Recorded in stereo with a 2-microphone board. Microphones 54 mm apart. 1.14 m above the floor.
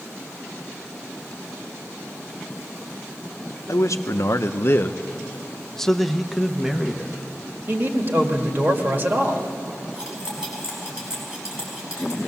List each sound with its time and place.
3.7 s a man speaking: 70° left (ahead or behind), 0.8 m; by 7.2 s 15° right (ahead or behind), 1.4 m
7.7 s a man speaking: 40° right (ahead or behind), 1.9 m
9.9 s cutlery clinking: 10° right (ahead or behind), 6 m